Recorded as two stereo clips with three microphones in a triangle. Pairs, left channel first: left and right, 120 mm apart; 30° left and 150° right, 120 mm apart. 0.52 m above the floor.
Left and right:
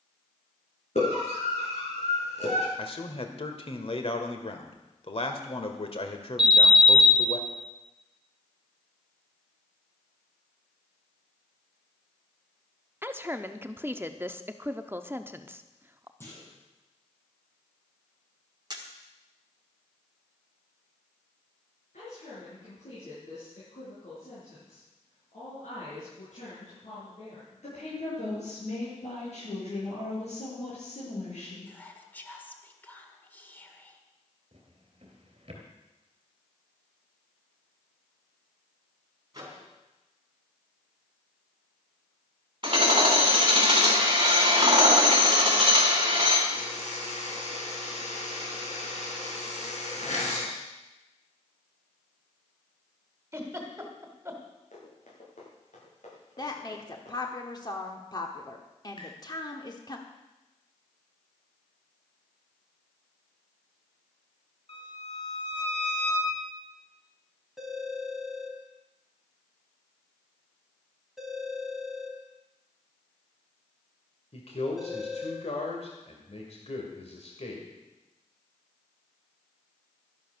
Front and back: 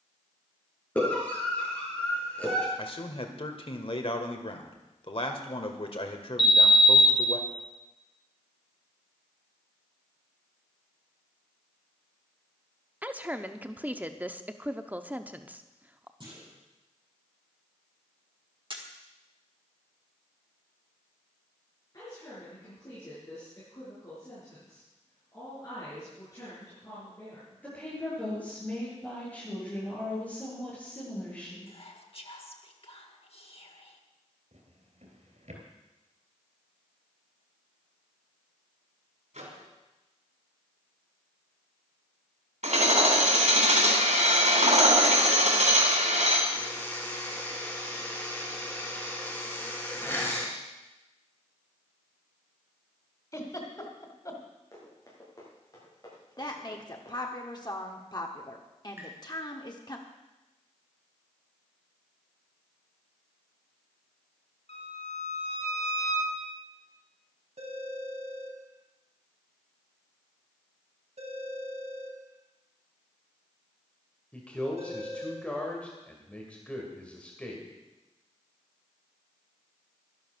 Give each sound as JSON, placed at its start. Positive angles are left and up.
{"t": 0.9, "sound": "a scream", "azimuth_deg": 110, "distance_m": 8.5}
{"t": 2.8, "sound": "a man speaking", "azimuth_deg": 60, "distance_m": 1.6}
{"t": 6.4, "sound": "an alarm", "azimuth_deg": 180, "distance_m": 4.5}
{"t": 13.0, "sound": "a woman speaking", "azimuth_deg": -105, "distance_m": 0.7}
{"t": 16.2, "sound": "a clunk", "azimuth_deg": 160, "distance_m": 5.0}
{"t": 18.7, "sound": "a camera shutter", "azimuth_deg": -130, "distance_m": 1.7}
{"t": 21.9, "sound": "a woman speaking", "azimuth_deg": 90, "distance_m": 6.5}
{"t": 27.6, "sound": "a woman speaking", "azimuth_deg": 105, "distance_m": 8.5}
{"t": 31.7, "sound": "whispering", "azimuth_deg": 20, "distance_m": 1.7}
{"t": 34.5, "sound": "a drawer", "azimuth_deg": -130, "distance_m": 3.0}
{"t": 39.3, "sound": "a microwave", "azimuth_deg": -145, "distance_m": 4.0}
{"t": 42.6, "sound": "hammering", "azimuth_deg": -140, "distance_m": 3.5}
{"t": 46.5, "sound": "a buzzer", "azimuth_deg": 100, "distance_m": 4.5}
{"t": 53.3, "sound": "a giggle", "azimuth_deg": -25, "distance_m": 2.0}
{"t": 54.7, "sound": "running footsteps", "azimuth_deg": 90, "distance_m": 7.0}
{"t": 56.4, "sound": "a woman speaking", "azimuth_deg": 60, "distance_m": 1.3}
{"t": 59.0, "sound": "tapping", "azimuth_deg": 140, "distance_m": 3.5}
{"t": 64.7, "sound": "a violin", "azimuth_deg": 55, "distance_m": 4.5}
{"t": 67.6, "sound": "a phone ringing", "azimuth_deg": -175, "distance_m": 2.5}
{"t": 74.3, "sound": "a man speaking", "azimuth_deg": 110, "distance_m": 2.5}